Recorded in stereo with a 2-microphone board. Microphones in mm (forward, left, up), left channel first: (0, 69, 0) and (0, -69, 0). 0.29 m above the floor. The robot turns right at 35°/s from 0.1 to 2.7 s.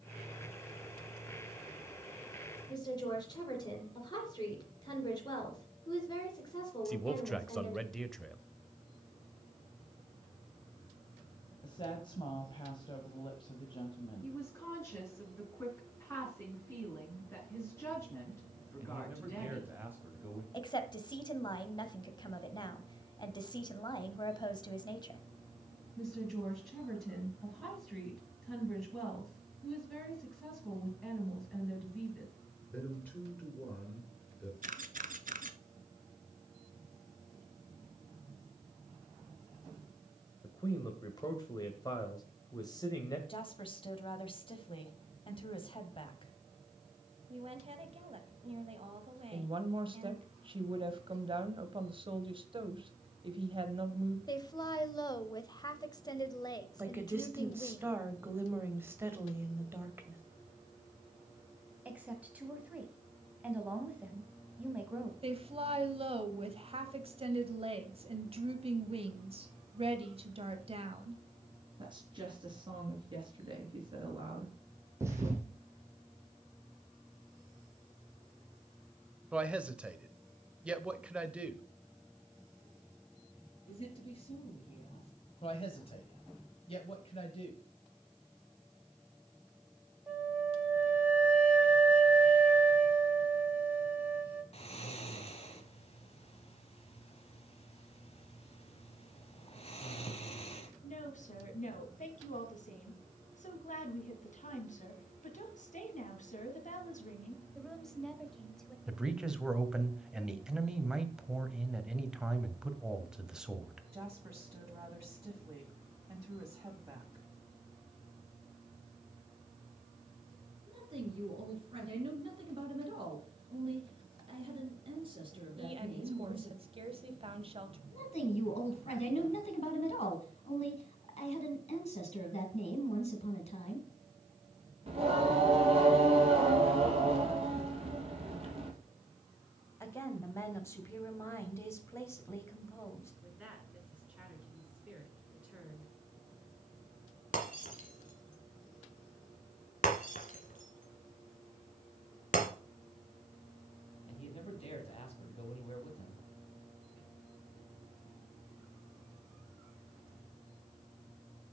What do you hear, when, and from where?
2.7 s a woman speaking: 30° left (ahead or behind), 4 m
6.8 s a man speaking: 5° left (ahead or behind), 0.9 m
11.6 s a woman speaking: 35° left (ahead or behind), 1.3 m
14.2 s a woman speaking: 20° left (ahead or behind), 4.5 m
18.8 s a man speaking: 15° right (ahead or behind), 2.0 m
20.5 s a woman speaking: 35° left (ahead or behind), 1.3 m
26.0 s a woman speaking: 5° left (ahead or behind), 5 m
32.7 s a man speaking: 10° left (ahead or behind), 5.5 m
34.6 s a camera shutter: 75° right (ahead or behind), 0.8 m
40.4 s a man speaking: 30° left (ahead or behind), 1.5 m
43.3 s a woman speaking: 40° left (ahead or behind), 1.9 m
47.3 s a woman speaking: 45° right (ahead or behind), 1.7 m
49.3 s a woman speaking: 35° right (ahead or behind), 1.4 m
54.3 s a woman speaking: 30° left (ahead or behind), 1.0 m
56.8 s a woman speaking: 15° right (ahead or behind), 1.5 m
61.9 s a woman speaking: 10° right (ahead or behind), 1.5 m
65.2 s a woman speaking: 45° right (ahead or behind), 1.7 m
71.8 s a woman speaking: 35° right (ahead or behind), 4 m
75.0 s a thud: 20° right (ahead or behind), 2.5 m
79.3 s a man speaking: 10° right (ahead or behind), 0.9 m
83.7 s a woman speaking: 40° left (ahead or behind), 3.5 m
85.4 s a man speaking: 45° left (ahead or behind), 1.2 m
90.1 s a flute: 15° right (ahead or behind), 2.5 m
94.5 s snoring: 50° left (ahead or behind), 1.3 m
100.8 s a woman speaking: 65° left (ahead or behind), 2.5 m
107.5 s a woman speaking: 5° left (ahead or behind), 1.4 m
108.9 s a man speaking: 5° right (ahead or behind), 1.3 m
113.9 s a woman speaking: 25° right (ahead or behind), 2 m
120.7 s a woman speaking: 40° right (ahead or behind), 4 m
125.6 s a woman speaking: 40° right (ahead or behind), 1.4 m
127.9 s a woman speaking: 50° left (ahead or behind), 3 m
134.9 s singing: 45° right (ahead or behind), 2.5 m
139.8 s a woman speaking: 20° left (ahead or behind), 2 m
143.2 s a woman speaking: 10° right (ahead or behind), 4.5 m
147.3 s breaking glass: 65° left (ahead or behind), 1.8 m
154.1 s a man speaking: 45° left (ahead or behind), 2.5 m